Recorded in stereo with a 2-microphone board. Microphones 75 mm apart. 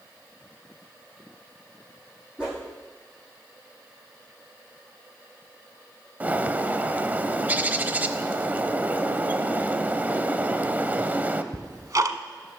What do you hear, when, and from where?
2.4 s a whoosh: 10° right (ahead or behind), 6.5 m
6.2 s a bird: 25° right (ahead or behind), 0.6 m
11.5 s ticking: 50° right (ahead or behind), 0.7 m